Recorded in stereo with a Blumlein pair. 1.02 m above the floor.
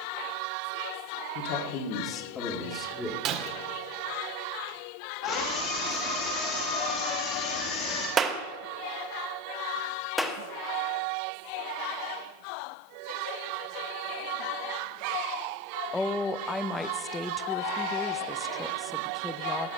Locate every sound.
1.4 s a man speaking: 50° left, 2 m; by 3.1 s 10° left, 2 m
3.2 s breaking glass: 40° right, 1.6 m
5.2 s a scream: 45° left, 2.5 m
8.2 s a clap: 25° right, 1.2 m
10.2 s a clap: 5° left, 1.4 m
15.9 s a woman speaking: 10° left, 0.7 m